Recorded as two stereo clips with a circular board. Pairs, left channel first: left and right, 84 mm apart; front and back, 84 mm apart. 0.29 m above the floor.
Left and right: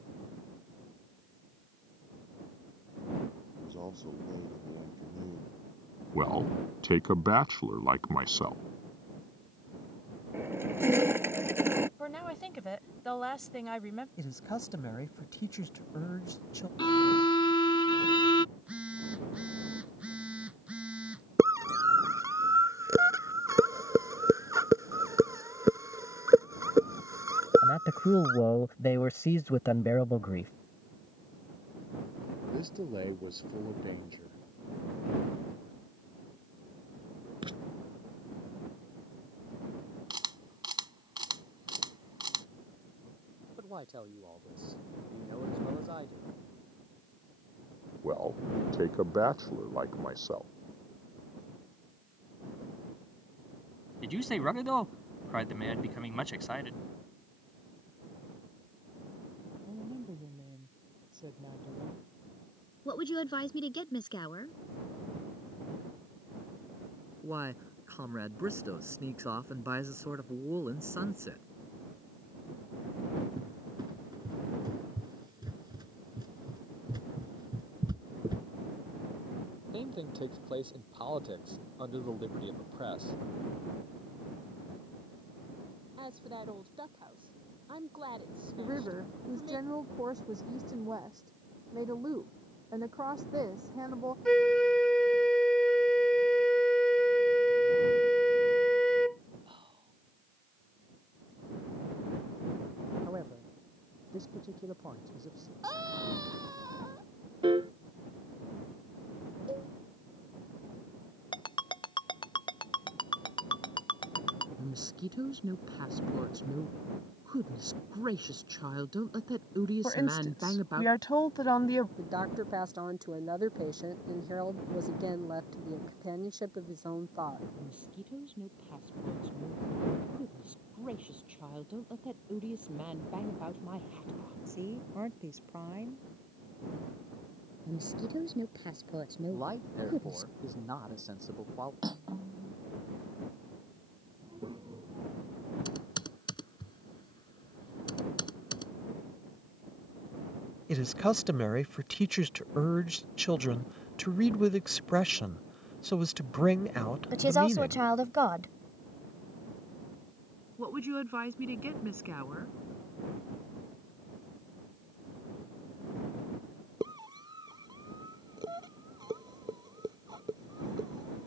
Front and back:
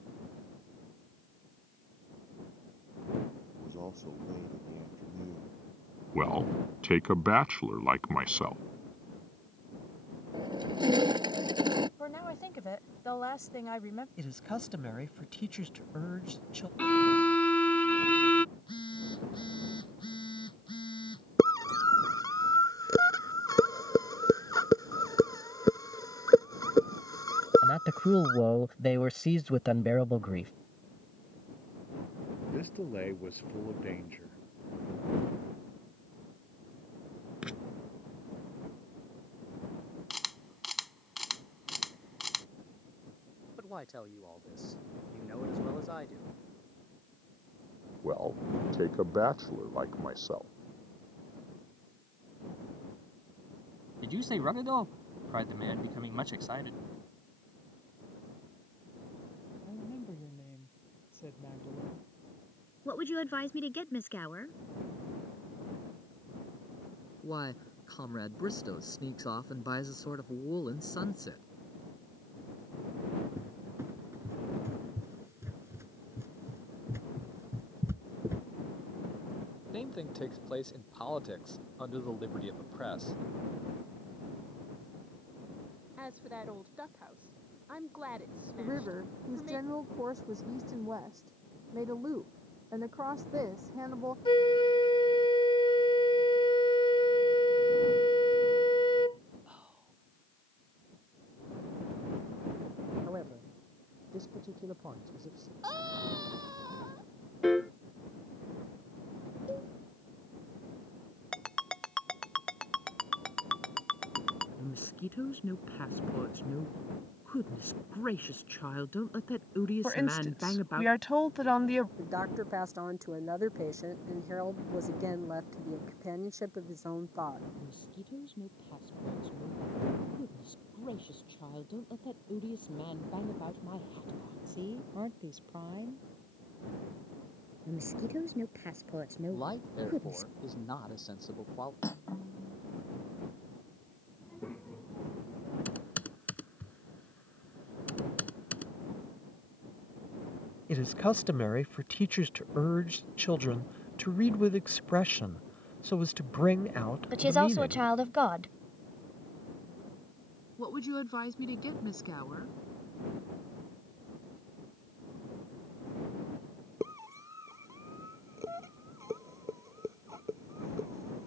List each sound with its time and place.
3.6 s a man speaking: 130° right
6.2 s a man speaking: 105° right
10.3 s crushing: 155° right
12.0 s a woman speaking: 5° left
14.2 s a man speaking: 80° left
16.8 s a violin: 70° left
18.6 s a phone buzzing: 15° right
21.4 s a scream: 40° right
27.6 s a man speaking: 85° left
32.5 s a man speaking: 70° right
37.4 s writing: 100° right
40.1 s a camera shutter: 90° right
43.6 s a man speaking: 85° right
48.0 s a man speaking: 135° right
54.0 s a man speaking: 175° left
59.6 s a woman speaking: 60° right
62.9 s a woman speaking: 65° left
67.2 s a man speaking: 35° right
73.4 s a cupboard door: 125° right
79.7 s a man speaking: 80° right
86.0 s a woman speaking: 105° right
88.6 s a woman speaking: 130° right
94.2 s a flute: 5° left
99.5 s whispering: 105° right
103.0 s a man speaking: 135° right
105.6 s a scream: 135° right
107.4 s a piano: 90° right
109.5 s a cowbell: 105° right
111.3 s a ringtone: 80° left
114.6 s a woman speaking: 65° right
119.8 s a woman speaking: 90° left
122.0 s a woman speaking: 125° right
127.5 s a woman speaking: 15° right
134.5 s a woman speaking: 150° right
137.7 s a woman speaking: 120° right
139.3 s a man speaking: 40° right
141.8 s cutlery clinking: 55° right
144.2 s a child speaking: 75° right
145.7 s typing on a keyboard: 70° left
150.7 s a man speaking: 10° right
157.1 s a woman speaking: 115° right
160.6 s a woman speaking: 30° right
166.8 s a scream: 125° right